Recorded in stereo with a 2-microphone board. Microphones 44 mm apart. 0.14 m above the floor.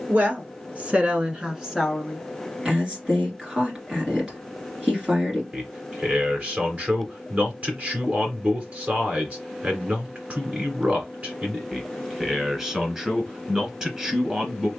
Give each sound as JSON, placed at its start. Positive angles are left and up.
{"t": 0.1, "sound": "a woman speaking", "side_deg": -45, "distance_m": 1.5}
{"t": 2.6, "sound": "a woman speaking", "side_deg": -25, "distance_m": 2.5}
{"t": 5.5, "sound": "a man speaking", "side_deg": -40, "distance_m": 1.9}
{"t": 11.7, "sound": "a man speaking", "side_deg": -15, "distance_m": 1.4}